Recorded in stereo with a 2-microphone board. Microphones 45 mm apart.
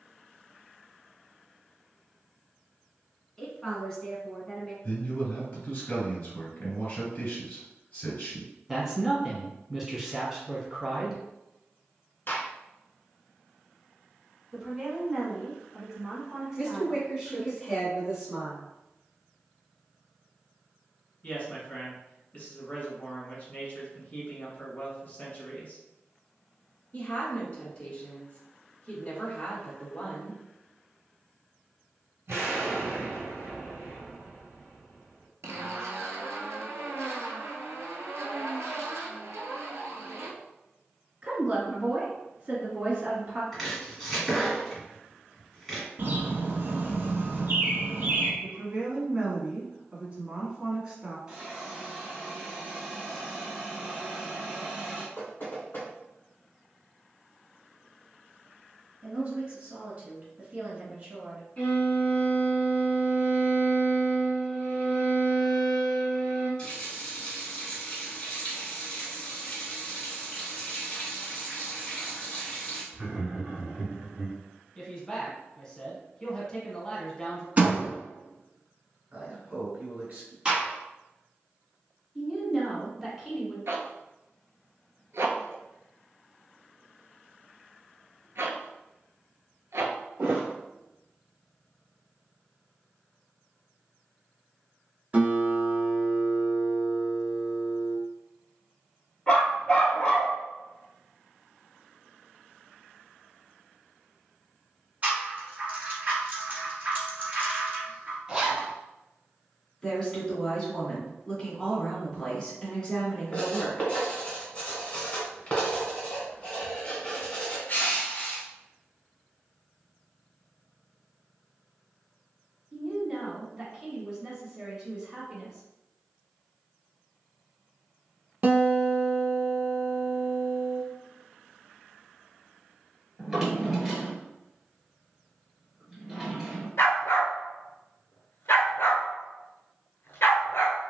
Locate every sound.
3.4 s a woman speaking: 15° left (ahead or behind), 1.2 m
4.8 s a man speaking: 40° left (ahead or behind), 2.0 m
8.7 s a man speaking: 5° right (ahead or behind), 1.1 m
12.3 s a gunshot: 50° left (ahead or behind), 0.9 m
14.5 s a woman speaking: 20° right (ahead or behind), 1.4 m
16.6 s a woman speaking: 10° right (ahead or behind), 1.6 m
21.2 s a man speaking: 35° left (ahead or behind), 1.5 m
26.9 s a woman speaking: 30° left (ahead or behind), 1.3 m
32.3 s an explosion: 65° right (ahead or behind), 1.4 m
35.4 s a zipper: 75° right (ahead or behind), 0.7 m
41.2 s a woman speaking: 35° right (ahead or behind), 1.5 m
43.5 s chopping: centre (ahead or behind), 1.3 m
46.0 s a bird: 55° right (ahead or behind), 0.7 m
48.4 s a woman speaking: 25° right (ahead or behind), 1.2 m
51.3 s a hiss: 20° right (ahead or behind), 1.3 m
55.2 s knocking: 45° left (ahead or behind), 1.7 m
59.0 s a woman speaking: 35° right (ahead or behind), 1.6 m
61.6 s a violin: 35° left (ahead or behind), 1.8 m
66.6 s a running tap: 25° left (ahead or behind), 1.8 m
72.9 s laughter: 30° right (ahead or behind), 1.4 m
74.8 s a man speaking: 15° left (ahead or behind), 1.1 m
77.6 s a door slam: 35° right (ahead or behind), 1.0 m
79.1 s a man speaking: 40° right (ahead or behind), 1.5 m
80.5 s a gunshot: 20° right (ahead or behind), 1.7 m
82.2 s a woman speaking: 10° right (ahead or behind), 1.3 m
83.7 s a zipper: 70° right (ahead or behind), 0.5 m
90.2 s a thud: 60° right (ahead or behind), 0.9 m
95.1 s a guitar: 35° right (ahead or behind), 0.9 m
99.3 s a dog barking: 20° left (ahead or behind), 1.6 m
105.0 s a rattle: 35° right (ahead or behind), 1.3 m
108.3 s a zipper: 15° right (ahead or behind), 0.9 m
109.8 s a woman speaking: 10° left (ahead or behind), 1.6 m
113.3 s writing: 30° left (ahead or behind), 1.1 m
117.7 s crushing: 45° left (ahead or behind), 1.1 m
122.7 s a woman speaking: 20° right (ahead or behind), 1.2 m
128.4 s a guitar: 40° right (ahead or behind), 0.6 m
133.2 s a drawer: 10° right (ahead or behind), 1.1 m
136.8 s a dog barking: 65° left (ahead or behind), 0.6 m